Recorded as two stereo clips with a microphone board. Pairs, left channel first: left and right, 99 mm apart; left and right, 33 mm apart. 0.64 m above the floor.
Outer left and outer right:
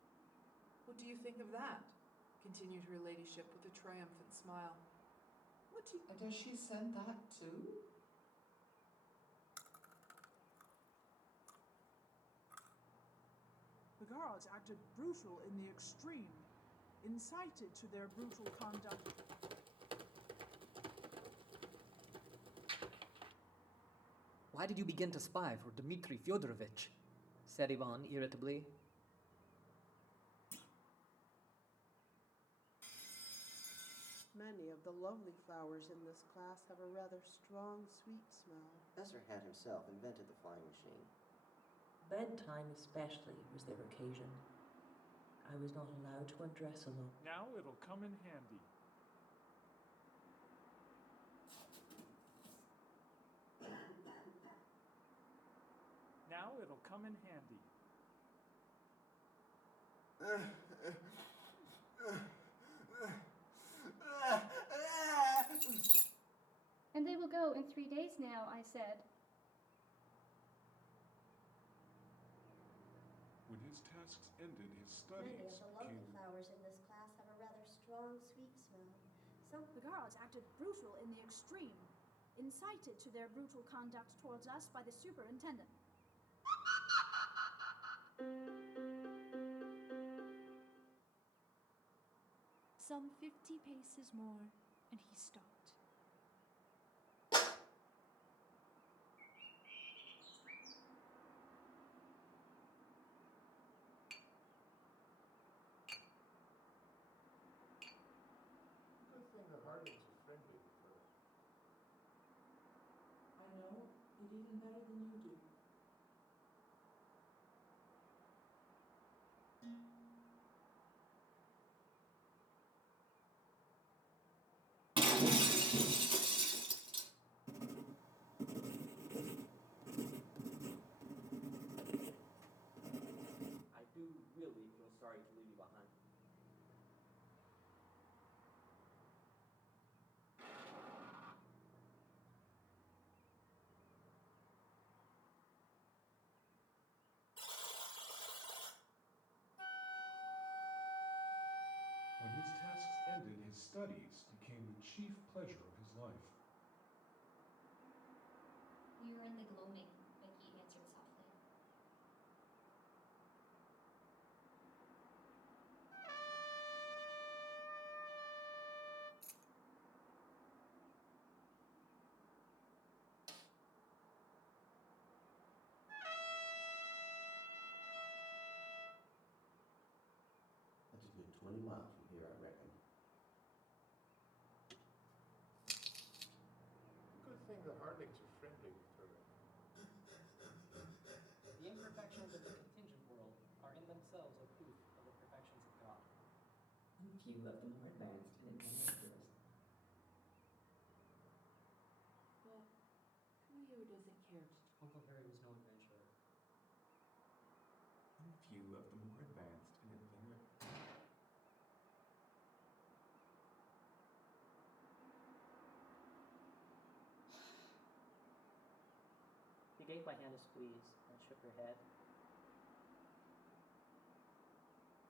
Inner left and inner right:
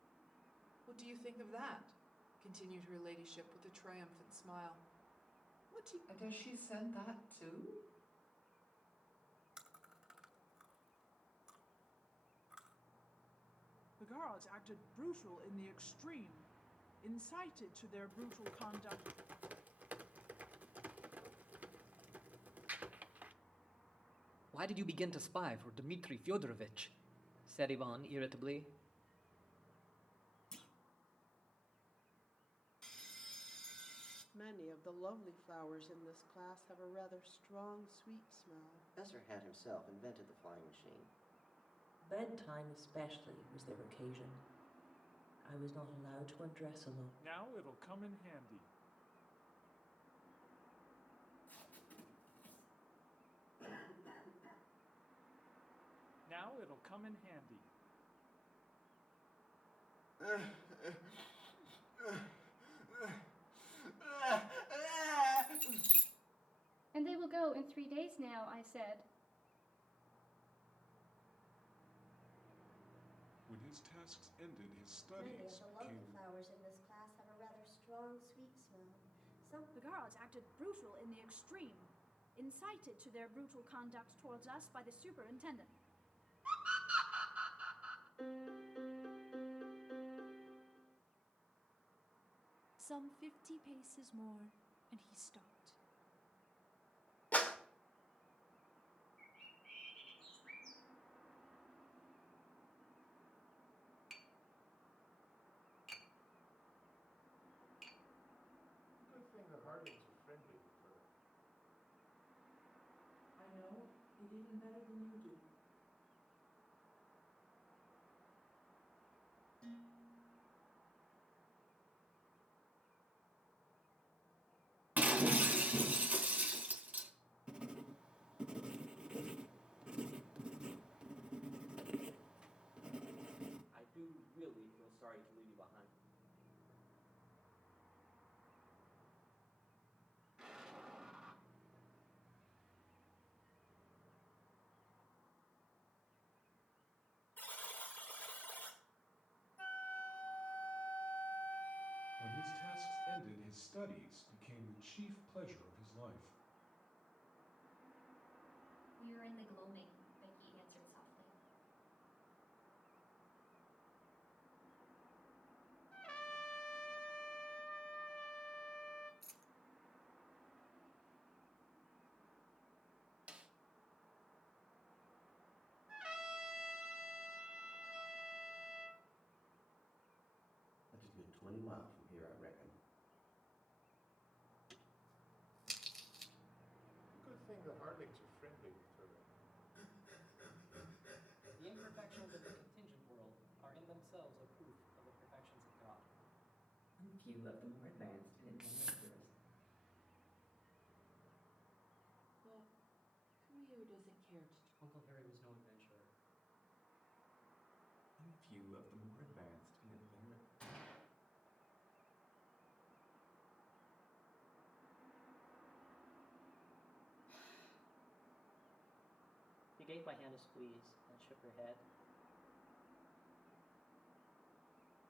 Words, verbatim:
"What do you think of that?" continued her ladyship with a triumphant smile. "What do you... Does she send that too?" The guards acted brutal in the extreme, incited to their brutal conduct. "Why did you begin to spy for Dmitri Fyodorovich?" said Ivan irritably. Many of the lovely flowers in this class have a rather strong, sweet smell. Professor had himself invented the flying machine. Bedtime especially was their occasion. I was not allowed to undress alone. Now it'll come in handy. Now it'll come in handy. And they will go in three days now, I said. When his tasks ended, his studies Many of the lovely came... flowers in this class have a rather strong, sweet smell. Some... The guards acted brutal in the extreme, incited to their brutal conduct towards us by the superintendent. Some fifty paces more, and he stopped. Harding was friendly with her. I know. He did even better than you do. I do really feel sorry to leave you behind. When his tasks ended, his studies became the chief pleasure of his life. We were in the gloaming, Becky answered softly. That's a good twenty miles from here, I reckon. Good thing the Hardings are friendly with her. The imperfections of the contingent world are in themselves a proof of the perfections of God. Few of them more advanced and adventurous. But Camille doesn't care to talk. Uncle Harry was no adventurer. And few of the more advanced and adventurous. She gave my hand a squeeze and shook her head.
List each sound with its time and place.
0.9 s a woman speaking: 25° right (ahead or behind), 1.6 m
6.1 s a woman speaking: 65° left (ahead or behind), 4.5 m
9.6 s chewing: 25° right (ahead or behind), 1.9 m
14.0 s a woman speaking: 35° left (ahead or behind), 0.6 m
18.1 s typing on a keyboard: 65° right (ahead or behind), 0.5 m
24.5 s a man speaking: 35° right (ahead or behind), 0.6 m
30.5 s a clunk: 25° left (ahead or behind), 1.1 m
32.8 s a bell: 25° left (ahead or behind), 1.3 m
34.3 s a woman speaking: 30° left (ahead or behind), 0.7 m
39.0 s a man speaking: 35° left (ahead or behind), 1.7 m
42.0 s a woman speaking: 5° right (ahead or behind), 2.5 m
47.2 s a man speaking: 5° left (ahead or behind), 0.7 m
51.5 s tape being pulled: 65° left (ahead or behind), 3.5 m
53.6 s a cough: 55° left (ahead or behind), 5.5 m
56.3 s a man speaking: 30° right (ahead or behind), 0.8 m
60.2 s crying: 35° left (ahead or behind), 1.7 m
65.4 s keys jangling: 55° left (ahead or behind), 1.3 m
66.9 s a woman speaking: 40° right (ahead or behind), 0.8 m
73.5 s a man speaking: 20° right (ahead or behind), 0.9 m
75.2 s a woman speaking: centre (ahead or behind), 5.5 m
79.8 s a woman speaking: 40° right (ahead or behind), 0.8 m
86.5 s a scream: 45° right (ahead or behind), 3 m
88.2 s a piano: 10° left (ahead or behind), 1.1 m
92.8 s a woman speaking: 10° right (ahead or behind), 0.6 m
97.3 s a clap: 60° left (ahead or behind), 1.8 m
99.2 s a bird: 20° left (ahead or behind), 6 m
104.1 s tapping: centre (ahead or behind), 1.8 m
109.0 s a man speaking: 45° left (ahead or behind), 4 m
113.4 s a woman speaking: 60° left (ahead or behind), 6.5 m
119.6 s dishes clattering: 30° left (ahead or behind), 7 m
125.0 s breaking glass: 65° right (ahead or behind), 2 m
127.5 s writing: 35° right (ahead or behind), 0.7 m
133.7 s a man speaking: 30° right (ahead or behind), 2.5 m
140.4 s an explosion: 20° right (ahead or behind), 3.5 m
147.4 s a buzzer: 75° left (ahead or behind), 4 m
149.6 s a flute: 60° left (ahead or behind), 0.5 m
152.2 s a man speaking: 15° left (ahead or behind), 2.5 m
159.0 s a woman speaking: 75° left (ahead or behind), 5 m
165.9 s a trumpet: 35° left (ahead or behind), 1.4 m
169.2 s a dropped coin: centre (ahead or behind), 1.6 m
173.3 s a snare drum: 45° right (ahead or behind), 1.0 m
175.9 s a trumpet: 25° right (ahead or behind), 4.5 m
180.9 s a man speaking: 70° left (ahead or behind), 3 m
184.7 s a crack: 5° left (ahead or behind), 1.8 m
187.1 s a man speaking: 5° right (ahead or behind), 3.5 m
189.8 s breathing: 70° left (ahead or behind), 5.5 m
191.6 s a man speaking: 10° right (ahead or behind), 5 m
197.0 s a man speaking: 55° left (ahead or behind), 8 m
198.6 s a whoosh: 25° right (ahead or behind), 0.9 m
202.4 s a woman speaking: 25° right (ahead or behind), 1.4 m
204.8 s a man speaking: 35° left (ahead or behind), 6 m
208.2 s a man speaking: centre (ahead or behind), 5 m
210.6 s a gunshot: 30° left (ahead or behind), 7 m
217.3 s breathing: 50° left (ahead or behind), 6.5 m
219.8 s a man speaking: 30° left (ahead or behind), 1.1 m